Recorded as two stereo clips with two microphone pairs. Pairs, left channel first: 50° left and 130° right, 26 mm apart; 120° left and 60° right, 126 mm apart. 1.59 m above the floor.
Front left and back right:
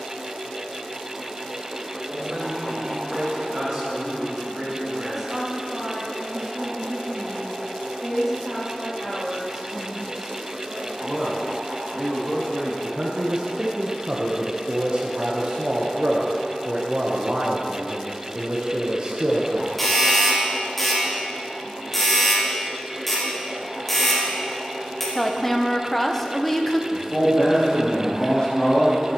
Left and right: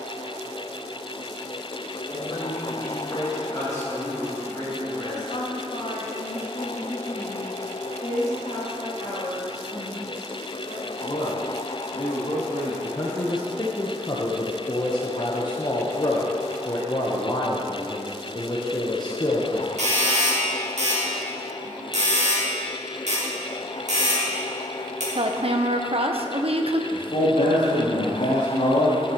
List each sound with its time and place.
2.1 s a man speaking: straight behind, 3 m
5.0 s a woman speaking: 145° left, 2.5 m
11.0 s a man speaking: 160° left, 3 m
12.8 s a man speaking: 175° left, 0.9 m
19.8 s a doorbell: 35° right, 1.8 m
25.1 s a woman speaking: 30° right, 0.7 m
26.9 s a man speaking: 105° left, 2.5 m